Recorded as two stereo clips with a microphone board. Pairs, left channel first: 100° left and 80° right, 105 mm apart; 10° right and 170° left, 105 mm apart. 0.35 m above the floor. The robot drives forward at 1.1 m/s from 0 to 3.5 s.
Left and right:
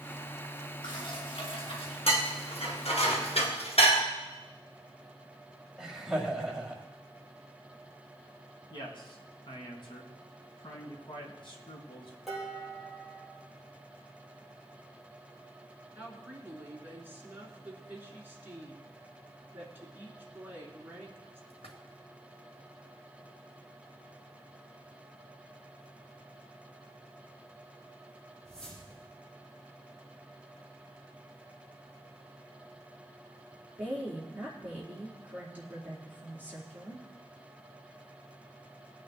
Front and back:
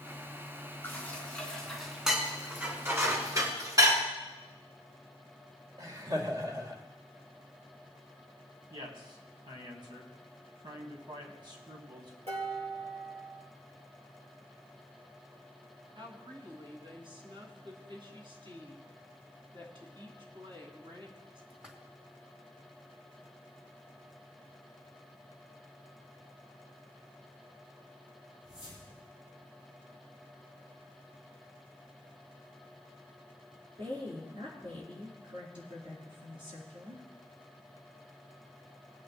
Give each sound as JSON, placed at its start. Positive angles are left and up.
{"t": 0.8, "sound": "dishes clattering", "azimuth_deg": 60, "distance_m": 3.5}
{"t": 5.8, "sound": "laughter", "azimuth_deg": -160, "distance_m": 1.7}
{"t": 8.7, "sound": "a man speaking", "azimuth_deg": 130, "distance_m": 3.0}
{"t": 12.3, "sound": "dishes clattering", "azimuth_deg": -170, "distance_m": 6.5}
{"t": 15.9, "sound": "a woman speaking", "azimuth_deg": -150, "distance_m": 3.5}
{"t": 21.5, "sound": "a splash", "azimuth_deg": 90, "distance_m": 2.5}
{"t": 28.4, "sound": "a whoosh", "azimuth_deg": -175, "distance_m": 6.0}
{"t": 33.8, "sound": "a woman speaking", "azimuth_deg": -155, "distance_m": 4.5}